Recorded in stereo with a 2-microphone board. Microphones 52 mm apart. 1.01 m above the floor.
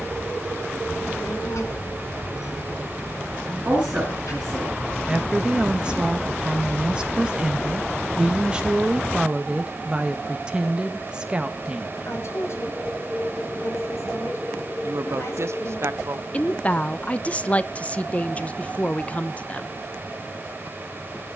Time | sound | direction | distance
0.9 | a child speaking | 85° left | 5 m
3.6 | a woman speaking | 20° right (ahead or behind) | 10 m
5.1 | a woman speaking | 15° right (ahead or behind) | 1.4 m
12.1 | a woman speaking | 65° left (ahead or behind) | 5.5 m
14.8 | a woman speaking | 65° right (ahead or behind) | 0.8 m
16.3 | a woman speaking | 25° left (ahead or behind) | 0.6 m